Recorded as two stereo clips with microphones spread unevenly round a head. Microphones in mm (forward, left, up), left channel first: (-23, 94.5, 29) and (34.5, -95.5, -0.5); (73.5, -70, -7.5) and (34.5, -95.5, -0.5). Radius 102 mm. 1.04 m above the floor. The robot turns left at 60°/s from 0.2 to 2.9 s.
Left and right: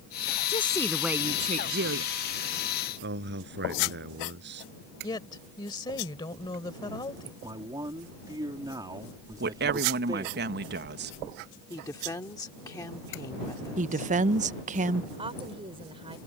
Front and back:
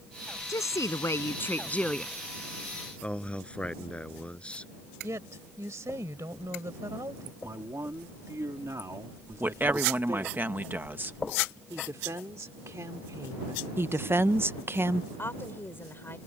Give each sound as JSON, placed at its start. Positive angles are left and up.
{"t": 0.5, "sound": "a woman speaking", "azimuth_deg": 50}
{"t": 3.0, "sound": "a man speaking", "azimuth_deg": -35}
{"t": 5.0, "sound": "a woman speaking", "azimuth_deg": 180}
{"t": 7.4, "sound": "a man speaking", "azimuth_deg": -145}
{"t": 9.4, "sound": "a woman speaking", "azimuth_deg": -100}
{"t": 11.7, "sound": "a woman speaking", "azimuth_deg": -175}
{"t": 13.8, "sound": "a woman speaking", "azimuth_deg": -110}
{"t": 15.2, "sound": "a woman speaking", "azimuth_deg": -5}